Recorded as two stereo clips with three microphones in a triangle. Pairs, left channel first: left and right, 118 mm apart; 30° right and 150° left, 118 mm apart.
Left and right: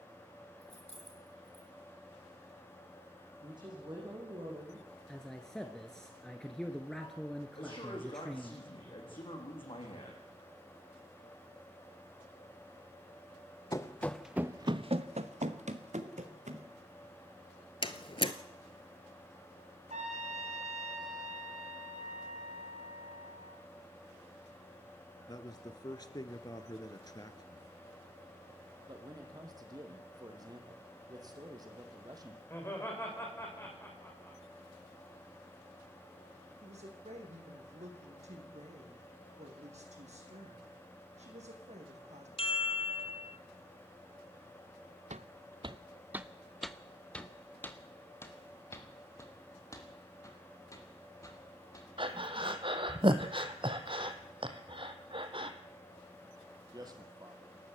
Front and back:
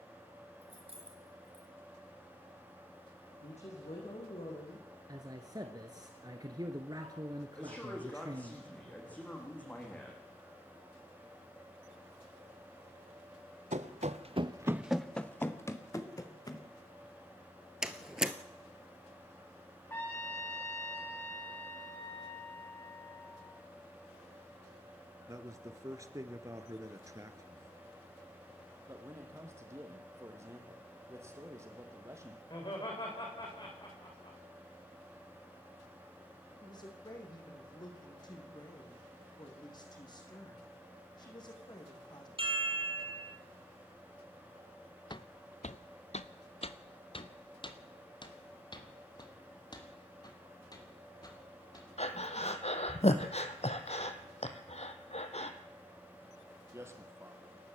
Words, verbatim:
As I said this, I could hear the rattle and clatter of the train. I'd sooner lose my head. That was the first thing about her that attracted me. But when it comes to dealing, for example, with stories of what the Russian... He was afraid he would have looked her too brave, or at least too stern. She was afraid of Pavel. Yes, my father.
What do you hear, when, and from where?
0.6 s keys jangling: 120° left, 4 m; by 1.7 s 105° left, 3 m
3.4 s a woman speaking: 40° right, 6.5 m
5.1 s a man speaking: 170° left, 1.7 m
7.6 s a man speaking: 45° left, 6.5 m
13.7 s running footsteps: 150° left, 1.5 m; by 16.6 s 85° right, 3.5 m
17.8 s a door slam: 65° left, 1.2 m
19.9 s a trumpet: 100° right, 5 m
25.3 s a man speaking: 110° left, 1.6 m
28.9 s a man speaking: 145° right, 3.5 m
32.5 s laughter: 20° left, 7.5 m
36.6 s a woman speaking: 80° right, 5 m
42.4 s a chime: 115° left, 1.9 m
45.1 s footsteps: 80° right, 0.8 m; by 51.9 s 25° left, 5.5 m
52.0 s breathing: 50° right, 1.6 m
56.7 s a man speaking: 145° right, 3 m